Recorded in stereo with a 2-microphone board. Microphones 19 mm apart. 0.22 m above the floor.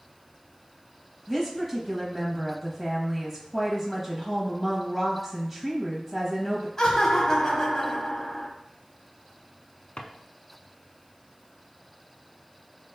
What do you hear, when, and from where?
1.3 s a woman speaking: 5° right (ahead or behind), 1.0 m
6.8 s laughter: 20° left (ahead or behind), 1.0 m
10.0 s a drawer: 45° left (ahead or behind), 0.6 m